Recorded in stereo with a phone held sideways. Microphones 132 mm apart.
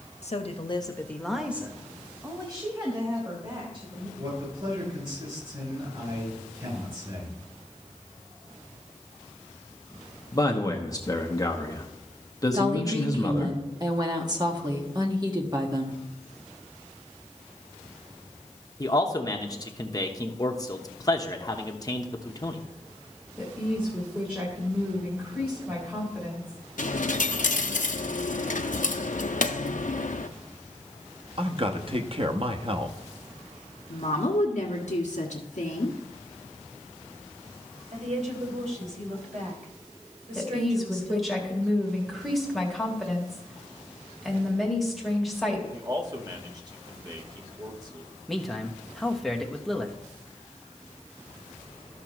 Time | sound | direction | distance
0.2 | a woman speaking | 55° left (ahead or behind) | 1.0 m
4.2 | a man speaking | 40° right (ahead or behind) | 5.5 m
10.3 | a man speaking | 25° left (ahead or behind) | 0.9 m
12.5 | a woman speaking | 30° right (ahead or behind) | 1.5 m
18.8 | a man speaking | 30° left (ahead or behind) | 0.9 m
23.4 | a woman speaking | 15° right (ahead or behind) | 2.5 m
26.8 | a dropped coin | 75° left (ahead or behind) | 0.5 m
31.4 | a man speaking | 45° right (ahead or behind) | 0.8 m
33.9 | a woman speaking | 65° left (ahead or behind) | 1.5 m
37.9 | a woman speaking | 65° right (ahead or behind) | 3 m
40.4 | a woman speaking | centre (ahead or behind) | 2 m
45.7 | a man speaking | 30° right (ahead or behind) | 1.6 m
48.3 | a man speaking | centre (ahead or behind) | 1.0 m